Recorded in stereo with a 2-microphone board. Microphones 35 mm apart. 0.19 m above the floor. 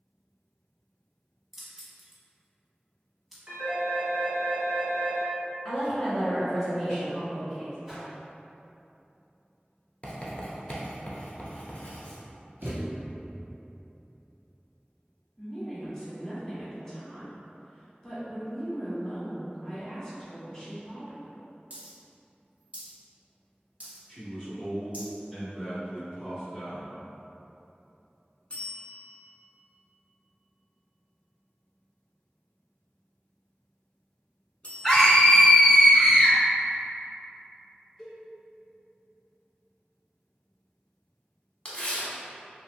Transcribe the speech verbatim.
I left my letter of resignation on the bookcase. Miriam said nothing at the time, but when we were alone, I asked her what she thought of her. She was old and badly puffed out.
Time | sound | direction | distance
1.5 | keys jangling | 5° right (ahead or behind) | 0.7 m
3.5 | a phone ringing | 40° right (ahead or behind) | 1.6 m
5.7 | a woman speaking | 15° right (ahead or behind) | 1.6 m
7.9 | a whoosh | 20° right (ahead or behind) | 1.1 m
10.0 | writing | 35° left (ahead or behind) | 0.8 m
12.6 | a thud | 90° right | 1.2 m
15.4 | a woman speaking | 15° left (ahead or behind) | 1.1 m
21.7 | a dropped coin | 45° right (ahead or behind) | 1.5 m
24.1 | a man speaking | 20° right (ahead or behind) | 1.7 m
28.5 | a bell | 40° left (ahead or behind) | 0.8 m
34.8 | a scream | 10° left (ahead or behind) | 1.3 m
38.0 | a cowbell | 5° right (ahead or behind) | 1.4 m
41.6 | tearing paper | 30° left (ahead or behind) | 0.8 m